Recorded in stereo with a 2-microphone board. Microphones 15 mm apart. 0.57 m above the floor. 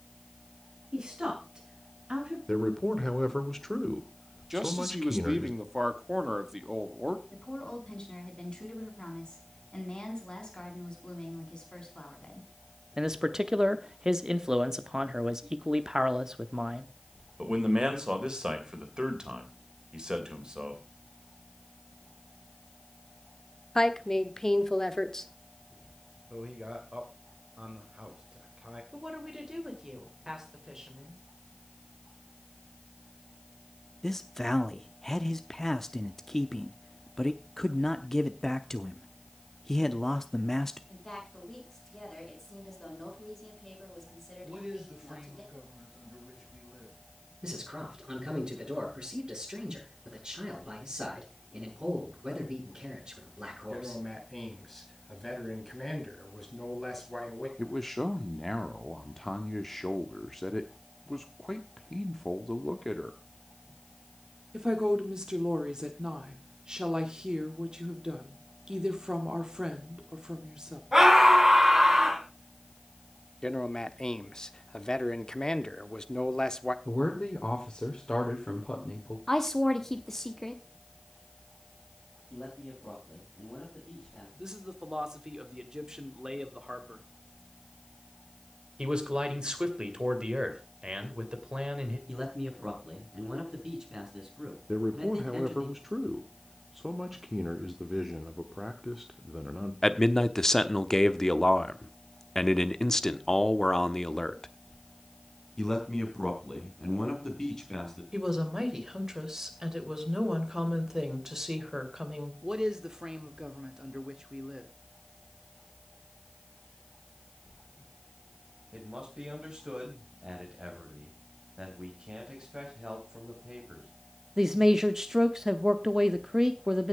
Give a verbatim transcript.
He stopped. Out of... Their report, however, was true. Just so as he was leaving the far corner of the old orchard... The poor old pensioner had been true to her promise, and man's last garden was blooming like his first flower bed. In this particular, his influence upon her was equally powerless with mine. But when the man saw this sight for the third time, he said to himself, Pike made painful efforts. So he got up on the house deck. Pike. But what are we to do with you? Asked the fisherman. This valley had his past in its keeping, but it could not give it back to him. He had lost the master. In fact, for weeks together, it seemed as though no Parisian paper was considered... What is the frame of government under which we live? Missus Croft, on coming to the door, perceived a stranger with a child by his side in an old, weather-beaten carriage with a black horse. General Matt Ames, a veteran commander, was no less wide awake. It was so narrow on Tanya's shoulders that it was quite painful to look at her. If I go to Mister Lorry's at nine, shall I hear what you have done, either from our friend or from yourself? Ah! General Matt Ames, a veteran commander, was no less what... The worthy officer started from Putney. I swore to keep the secret. He left me abruptly and went up the beach path. This is the philosophy of the Egyptian Lay of the Harper. He was gliding swiftly toward the earth, and with the plan in his... He left me abruptly and went up the beach past this group. Their report, however, was true. So much keener is the vision of a practiced than an un... At midnight the sentinel gave the alarm, and in an instant all were on the alert. He left me abruptly and went up the beach past the... He was a mighty huntress, and it was no uncommon thing to see her coming... What is the frame of government under which we live? It must be understood, added Everly, that we can't expect help from the papers. These measured strokes have worked away the creek where the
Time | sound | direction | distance
0.9 | a woman speaking | 45° right (ahead or behind) | 5 m
2.5 | a man speaking | 20° left (ahead or behind) | 1.3 m
4.5 | a man speaking | 20° right (ahead or behind) | 1.1 m
7.3 | a woman speaking | 55° left (ahead or behind) | 5 m
13.0 | a man speaking | 35° right (ahead or behind) | 0.7 m
17.4 | a man speaking | 60° right (ahead or behind) | 3 m
23.8 | a woman speaking | 30° left (ahead or behind) | 1.2 m
26.3 | a man speaking | 60° right (ahead or behind) | 2 m
28.9 | a woman speaking | 25° right (ahead or behind) | 2.5 m
34.0 | a man speaking | 20° left (ahead or behind) | 0.7 m
40.9 | a woman speaking | 15° left (ahead or behind) | 9 m
44.4 | a man speaking | 55° right (ahead or behind) | 5 m
47.4 | a man speaking | 50° right (ahead or behind) | 7.5 m
53.7 | a man speaking | 5° left (ahead or behind) | 7 m
57.6 | a man speaking | 10° left (ahead or behind) | 0.9 m
64.5 | a woman speaking | 45° right (ahead or behind) | 1.7 m
70.9 | a scream | 25° right (ahead or behind) | 5 m
73.4 | a man speaking | 50° left (ahead or behind) | 0.9 m
76.8 | a man speaking | 60° left (ahead or behind) | 2 m
79.3 | a woman speaking | 20° left (ahead or behind) | 1.1 m
82.3 | a man speaking | 55° left (ahead or behind) | 4.5 m
84.4 | a man speaking | 40° right (ahead or behind) | 1.9 m
88.8 | a man speaking | 65° right (ahead or behind) | 2.5 m
92.1 | a man speaking | 25° right (ahead or behind) | 6 m
94.7 | a man speaking | 10° right (ahead or behind) | 1.0 m
99.8 | a man speaking | 25° left (ahead or behind) | 0.9 m
105.6 | a man speaking | 25° left (ahead or behind) | 4.5 m
108.1 | a woman speaking | 25° right (ahead or behind) | 2.5 m
112.4 | a man speaking | 40° right (ahead or behind) | 1.1 m
118.7 | a man speaking | 45° right (ahead or behind) | 3 m
124.4 | a man speaking | 25° right (ahead or behind) | 0.7 m